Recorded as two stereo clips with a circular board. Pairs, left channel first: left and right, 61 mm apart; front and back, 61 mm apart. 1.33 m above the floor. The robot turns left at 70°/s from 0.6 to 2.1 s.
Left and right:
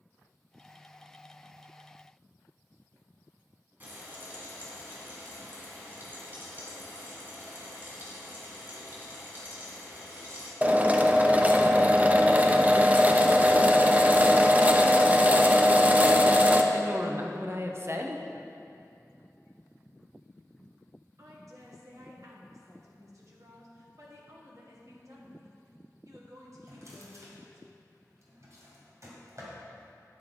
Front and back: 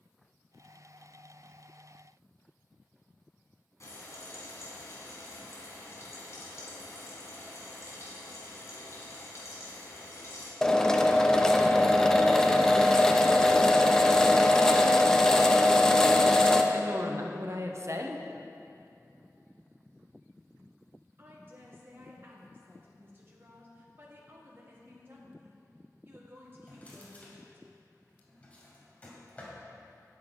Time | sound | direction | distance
3.8 | frying | 35° right | 2.5 m
10.6 | a drill | 70° right | 0.5 m
16.7 | a woman speaking | 140° right | 0.8 m
21.2 | a woman speaking | 125° right | 1.2 m
26.7 | a drawer | 65° right | 2 m